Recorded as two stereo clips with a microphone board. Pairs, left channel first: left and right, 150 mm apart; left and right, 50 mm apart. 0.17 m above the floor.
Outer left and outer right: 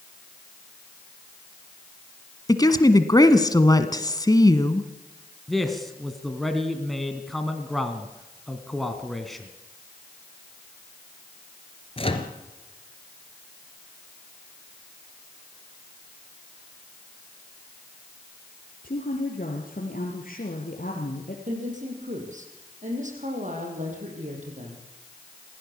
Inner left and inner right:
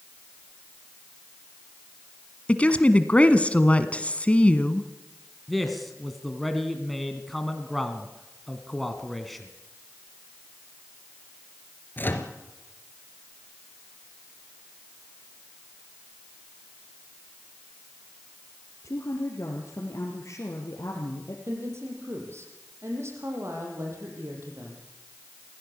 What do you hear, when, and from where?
2.5 s a woman speaking: 25° left (ahead or behind), 1.3 m
5.5 s a man speaking: centre (ahead or behind), 1.7 m
12.0 s a microwave: 40° left (ahead or behind), 2.0 m
18.8 s a woman speaking: 65° left (ahead or behind), 3 m
21.5 s a woman speaking: 55° right (ahead or behind), 6.5 m